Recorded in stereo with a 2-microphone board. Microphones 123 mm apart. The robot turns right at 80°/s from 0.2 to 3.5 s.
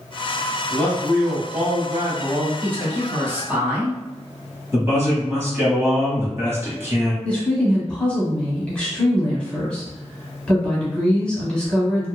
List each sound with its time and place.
0.7 s a man speaking: 15° left (ahead or behind), 1.1 m; by 2.5 s 25° right (ahead or behind), 1.1 m
2.6 s a woman speaking: 85° right, 1.3 m; by 4.0 s 15° right, 1.3 m
4.7 s a man speaking: 20° right (ahead or behind), 1.3 m
7.2 s a woman speaking: 10° left (ahead or behind), 1.0 m